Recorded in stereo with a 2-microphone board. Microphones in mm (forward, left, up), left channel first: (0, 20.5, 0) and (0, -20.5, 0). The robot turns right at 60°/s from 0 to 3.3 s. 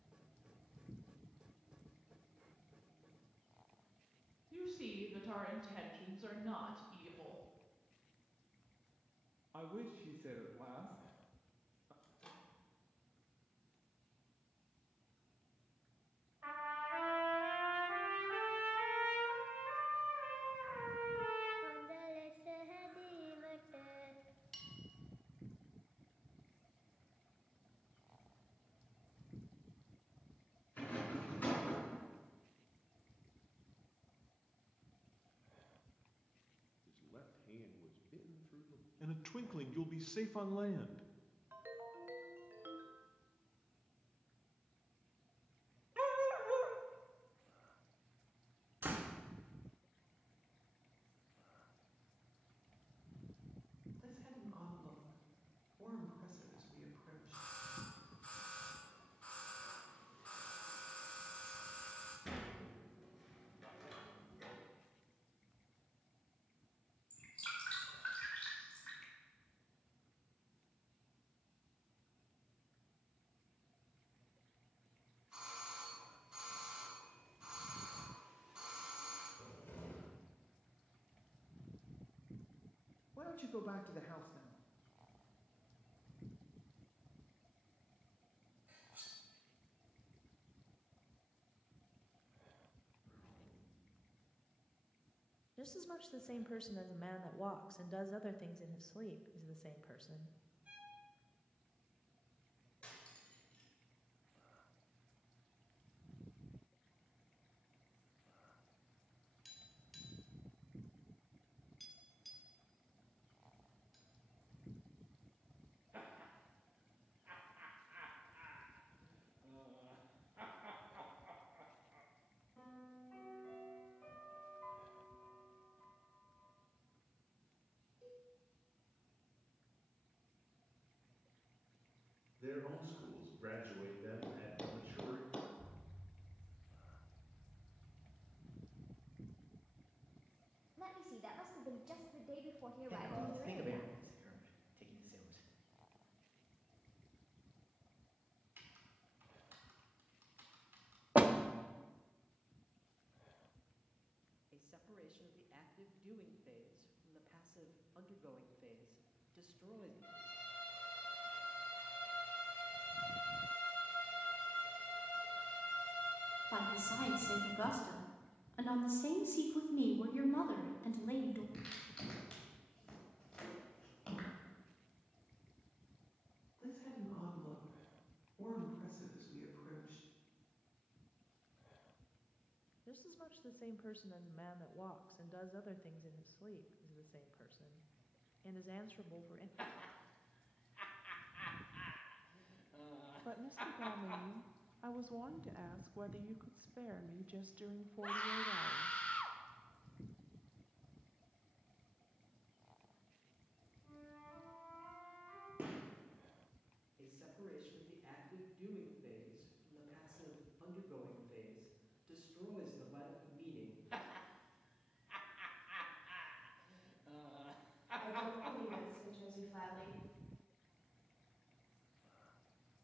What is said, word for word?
You see that our intentions are not evil. I wish, he said at last. His left hand was bitten through the... In a twinkling, you'll be safe on land. Why don't you go back to the house now? Just as much the same person as a man that walks and does other things in his sleep is the same person. Their own schools graduate them at maturity. Let me see, that must have been just the day before he arrived in Lorraine. Think of Aaron as Hermit, taking the sailors. A separation of the active doing phase from the passive undergoing phase destroys... By his side sate Augusta, and on the same seat with me were your mother and Lady Dor... Liz had an odd look, more impressive as we approached. Just as much the same person as a man that walks and does other things in his sleep is the same person, and is answerable for... In- But Mister Balmain, I was wanting to ask whether you could spare me just during forty-eight hours. A separation of the active doing phase from the passive undergoing phase destroys the vital meaning. I don't believe it, said Josie flatly.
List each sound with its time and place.
4.5 s a woman speaking: 20° right (ahead or behind), 1.3 m
9.5 s a man speaking: 60° right (ahead or behind), 0.9 m
12.0 s a microwave: 25° left (ahead or behind), 1.5 m
16.4 s a trumpet: 60° right (ahead or behind), 3.5 m
21.6 s singing: 35° right (ahead or behind), 0.8 m
24.5 s a bell: 10° left (ahead or behind), 1.4 m
30.8 s a rattle: 50° left (ahead or behind), 4 m
36.9 s a man speaking: 25° left (ahead or behind), 0.8 m
39.0 s a man speaking: 20° left (ahead or behind), 0.6 m
41.5 s a ringtone: 75° right (ahead or behind), 0.8 m
46.0 s a dog barking: 35° right (ahead or behind), 0.9 m
48.8 s a door slam: 65° right (ahead or behind), 1.0 m
54.0 s a woman speaking: 30° right (ahead or behind), 3 m
57.3 s a doorbell: 35° left (ahead or behind), 1.4 m
62.2 s a sliding door: centre (ahead or behind), 3 m
67.1 s dripping: 35° left (ahead or behind), 6 m
69.0 s a finger snap: 15° left (ahead or behind), 1.7 m
75.3 s a doorbell: 20° right (ahead or behind), 2.5 m
79.4 s a cupboard door: 70° left (ahead or behind), 1.8 m
83.2 s a man speaking: 55° left (ahead or behind), 0.7 m
88.7 s cutlery clinking: 50° right (ahead or behind), 2.5 m
93.0 s an explosion: 60° left (ahead or behind), 3.5 m
95.6 s a woman speaking: 15° left (ahead or behind), 0.7 m
100.7 s a violin: 35° right (ahead or behind), 5 m
102.8 s cutlery clinking: 35° left (ahead or behind), 2.5 m
109.5 s tapping: centre (ahead or behind), 1.7 m
115.9 s laughter: 50° right (ahead or behind), 1.1 m
122.5 s a piano: 35° left (ahead or behind), 5.5 m
128.0 s a cowbell: 25° right (ahead or behind), 4.5 m
132.4 s a man speaking: 75° right (ahead or behind), 3 m
134.2 s a thud: 30° left (ahead or behind), 1.4 m
135.6 s an explosion: 30° left (ahead or behind), 5.5 m
140.8 s a woman speaking: 20° right (ahead or behind), 0.9 m
142.9 s a man speaking: 55° right (ahead or behind), 1.5 m
148.6 s typing on a keyboard: 70° right (ahead or behind), 1.8 m
151.2 s a door slam: 40° right (ahead or behind), 0.7 m
154.5 s a man speaking: 30° right (ahead or behind), 1.1 m
160.0 s a violin: 75° left (ahead or behind), 2.5 m
166.5 s a woman speaking: 80° left, 1.6 m
171.5 s a crack: 25° left (ahead or behind), 4 m
176.6 s a woman speaking: 50° left (ahead or behind), 3.5 m
182.9 s a woman speaking: 45° left (ahead or behind), 0.6 m
189.6 s laughter: 30° left (ahead or behind), 1.0 m
193.2 s a woman speaking: 40° right (ahead or behind), 0.5 m
198.0 s a scream: 35° left (ahead or behind), 0.5 m
203.8 s a flute: 35° left (ahead or behind), 6 m
205.6 s a gunshot: 40° right (ahead or behind), 4.5 m
207.0 s a man speaking: 25° right (ahead or behind), 2 m
213.9 s laughter: 15° right (ahead or behind), 1.3 m
218.0 s a woman speaking: 35° left (ahead or behind), 5.5 m